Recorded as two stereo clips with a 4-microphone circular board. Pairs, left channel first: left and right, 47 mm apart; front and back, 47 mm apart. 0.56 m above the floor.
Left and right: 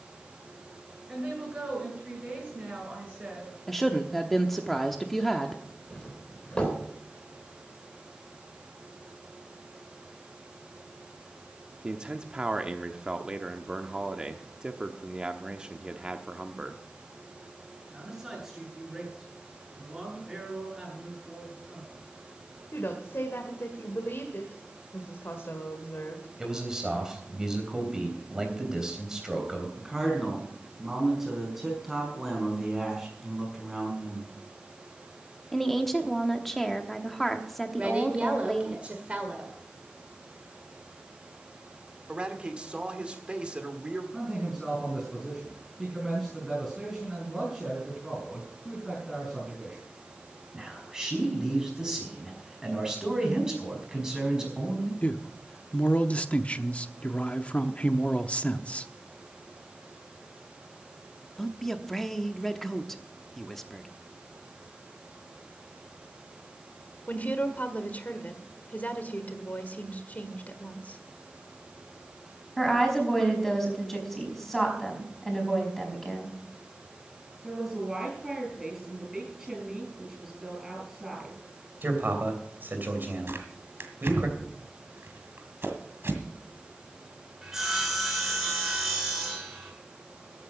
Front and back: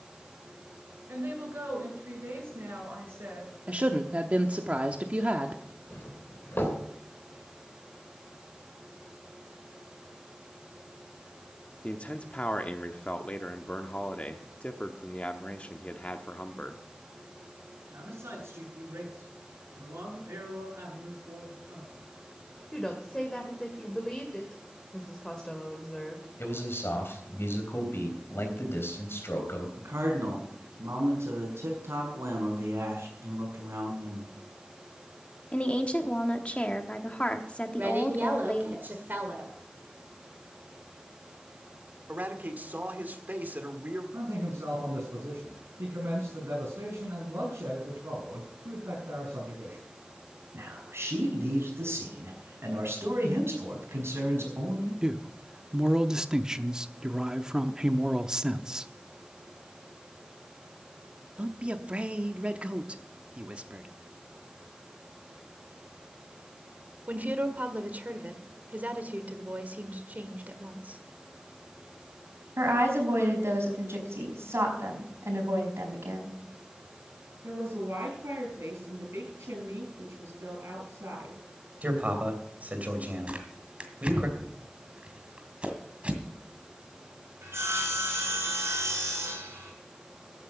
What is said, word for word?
And they will go in three days now, I said. I shouldn't have been surprised if you had. The intense power Amory felt later in Burn Holiday differed from the admiration he had had for Humbird. On a side street we raced, one parallel avenue for the front. You don't say that as if you believed it, Missus Costello observed. It was a soft, musical beat, like the distant stroke of a cardinal, mounted to the tip-top limb of the ash and looked around him. In the ancient walnut chair by the hearth sat the Red old old lady. Fellow. Eradicate saw his face at a rear... Hunting himself on this position, he commenced the devastation and bloodshed which followed to effect our subjugation. Now, she leaves the scene, and our story henceforth concerns only... Two. Moral distinctions derive from a moral sense. Don't be afraid, Redcoat, he whispered. When Fyodor Pavlovich heard of it, his attitude to the boy seemed changed at once. Her eyes avoided those of the gypsies, sought them, and avoided them again. There was a wide fireplace in the big chimney, which was still outside. Dear Papa, said Georgiana, will you quickly?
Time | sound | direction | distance
1.1 | a woman speaking | 150° right | 8 m
3.7 | a woman speaking | 170° left | 0.8 m
5.9 | a doorbell | 20° left | 3.5 m
11.8 | a man speaking | 35° right | 0.8 m
17.9 | a man speaking | 165° right | 7.5 m
22.7 | a woman speaking | 75° left | 1.6 m
26.4 | a man speaking | 15° right | 3.5 m
29.8 | a man speaking | 175° right | 5 m
35.5 | a woman speaking | 10° left | 1.1 m
37.8 | a woman speaking | 150° right | 1.9 m
42.1 | a man speaking | 150° right | 1.6 m
44.1 | a man speaking | straight behind | 6 m
50.5 | a man speaking | 165° right | 5 m
55.0 | a man speaking | 120° left | 0.7 m
61.4 | a man speaking | 165° left | 0.8 m
67.1 | a woman speaking | 135° left | 1.6 m
72.6 | a woman speaking | 175° left | 4.5 m
77.4 | a woman speaking | 170° right | 8 m
81.8 | a man speaking | 125° right | 2.5 m
83.3 | tearing paper | 115° right | 1.8 m
87.4 | sawing | 170° right | 8.5 m